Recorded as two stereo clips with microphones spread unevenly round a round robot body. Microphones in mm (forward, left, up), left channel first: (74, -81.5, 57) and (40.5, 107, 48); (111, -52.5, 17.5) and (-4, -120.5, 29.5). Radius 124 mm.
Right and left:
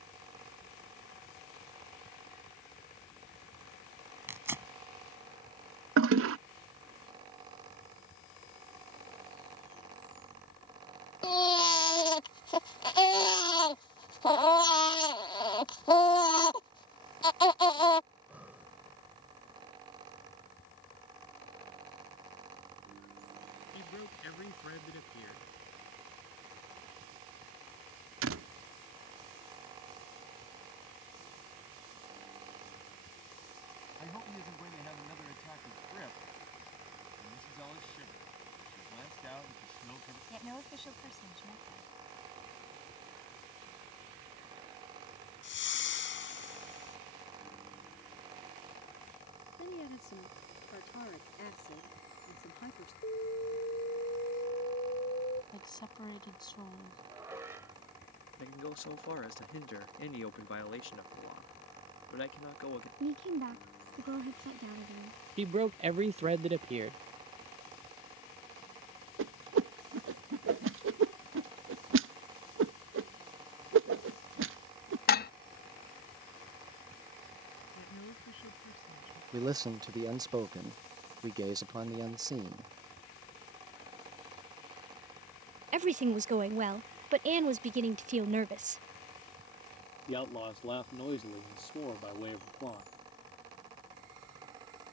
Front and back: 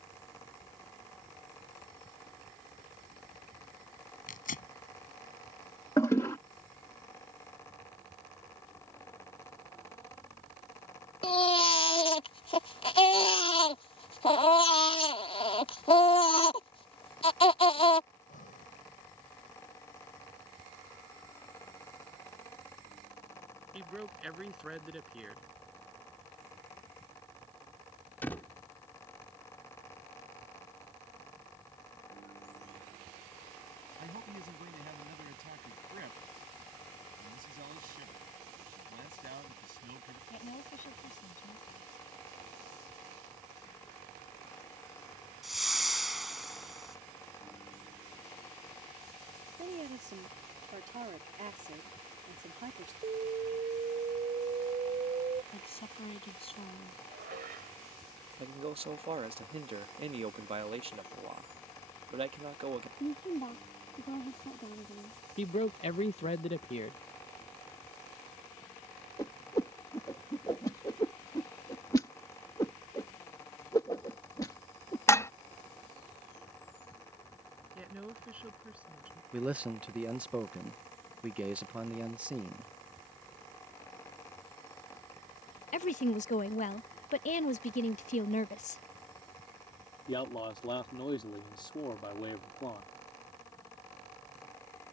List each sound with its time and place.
4.3 s tearing paper: 25° left
6.0 s a toilet flushing: 110° left
11.2 s a baby crying: 15° right
18.1 s breathing: 20° left
23.7 s a man speaking: 65° right
28.2 s a door slam: 115° left
34.0 s a man speaking: 165° right
40.3 s a woman speaking: 10° left
45.4 s a whoosh: 60° right
49.6 s a woman speaking: 120° right
53.0 s an alarm: 120° right
55.5 s a woman speaking: 10° right
57.1 s dishes clattering: straight behind
58.4 s a man speaking: 105° right
63.0 s a woman speaking: 95° left
65.4 s a man speaking: 55° left
69.2 s a whoosh: 105° left
75.1 s dishes clattering: 40° right
77.8 s a woman speaking: 70° right
79.3 s a man speaking: 130° left
85.7 s a woman speaking: 55° left
90.1 s a man speaking: 20° right